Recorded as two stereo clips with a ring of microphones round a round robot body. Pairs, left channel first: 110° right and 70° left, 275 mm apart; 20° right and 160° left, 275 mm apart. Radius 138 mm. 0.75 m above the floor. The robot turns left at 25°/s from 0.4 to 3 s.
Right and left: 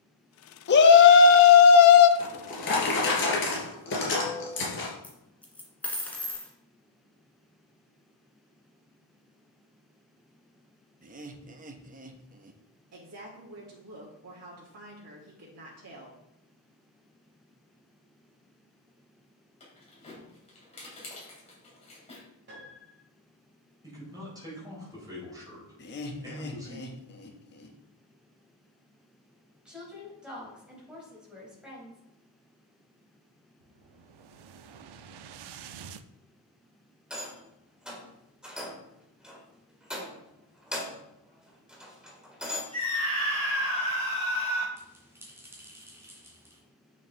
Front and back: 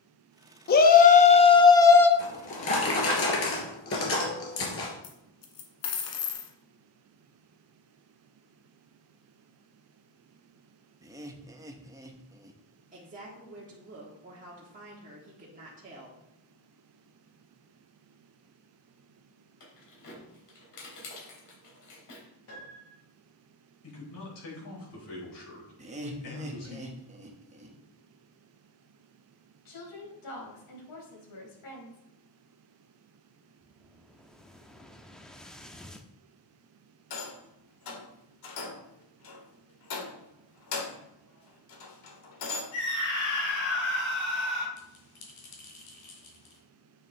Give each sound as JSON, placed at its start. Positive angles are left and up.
{"t": 0.7, "sound": "a shout", "azimuth_deg": -70, "distance_m": 0.8}
{"t": 2.2, "sound": "a drawer", "azimuth_deg": -45, "distance_m": 3.0}
{"t": 5.0, "sound": "a dropped coin", "azimuth_deg": -30, "distance_m": 1.6}
{"t": 11.0, "sound": "laughter", "azimuth_deg": 90, "distance_m": 0.8}
{"t": 12.9, "sound": "a woman speaking", "azimuth_deg": 95, "distance_m": 1.4}
{"t": 19.6, "sound": "keys jangling", "azimuth_deg": -45, "distance_m": 3.0}
{"t": 22.5, "sound": "a piano", "azimuth_deg": 15, "distance_m": 4.0}
{"t": 23.8, "sound": "a man speaking", "azimuth_deg": -10, "distance_m": 4.5}
{"t": 25.8, "sound": "laughter", "azimuth_deg": -145, "distance_m": 1.3}
{"t": 29.6, "sound": "a woman speaking", "azimuth_deg": -20, "distance_m": 4.0}
{"t": 33.6, "sound": "an explosion", "azimuth_deg": 65, "distance_m": 0.5}
{"t": 37.1, "sound": "a rattle", "azimuth_deg": -20, "distance_m": 1.7}
{"t": 42.7, "sound": "a scream", "azimuth_deg": -5, "distance_m": 5.0}
{"t": 44.8, "sound": "a bell", "azimuth_deg": -15, "distance_m": 2.5}